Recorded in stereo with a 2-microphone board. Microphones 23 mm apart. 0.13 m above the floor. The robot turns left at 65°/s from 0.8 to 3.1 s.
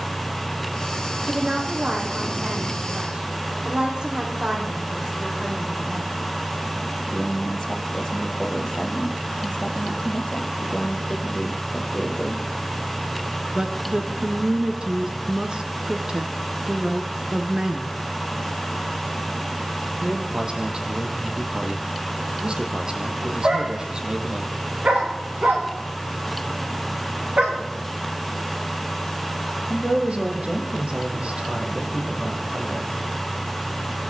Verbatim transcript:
He did not rely on panic. The lights and left silence were turning together. Viene asfaltata nel corrisciano, è stata una conversazione seguita. But the community must protect the rights of man. Lord Frontenac to the Labour Community Party. Mister Frontenac, with his hairdressers, made them up. And where was Lord Jenkins all this time that he did not come in?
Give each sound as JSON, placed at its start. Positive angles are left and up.
{"t": 1.3, "sound": "a woman speaking", "azimuth_deg": -10, "distance_m": 6.5}
{"t": 7.1, "sound": "a woman speaking", "side_deg": 20, "distance_m": 4.0}
{"t": 13.6, "sound": "a woman speaking", "side_deg": -40, "distance_m": 2.0}
{"t": 20.0, "sound": "a man speaking", "side_deg": -35, "distance_m": 4.5}
{"t": 23.4, "sound": "a dog barking", "side_deg": -85, "distance_m": 6.5}
{"t": 29.7, "sound": "a woman speaking", "side_deg": -55, "distance_m": 5.5}